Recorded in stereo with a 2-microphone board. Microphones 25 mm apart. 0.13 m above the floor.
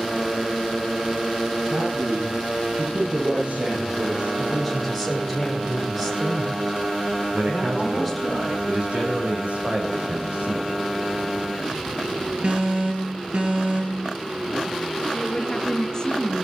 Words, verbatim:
Sadly, people of the West End conditions are so terribly extreme. When a captain must die, it is generally silent and defeated. They would have been exceedingly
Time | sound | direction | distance
1.7 | a man speaking | 75° right (ahead or behind) | 9.5 m
4.4 | a woman speaking | centre (ahead or behind) | 6 m
7.3 | a man speaking | 65° right (ahead or behind) | 5.5 m
12.4 | an alarm | 40° right (ahead or behind) | 3.5 m
15.1 | a woman speaking | 30° left (ahead or behind) | 2.5 m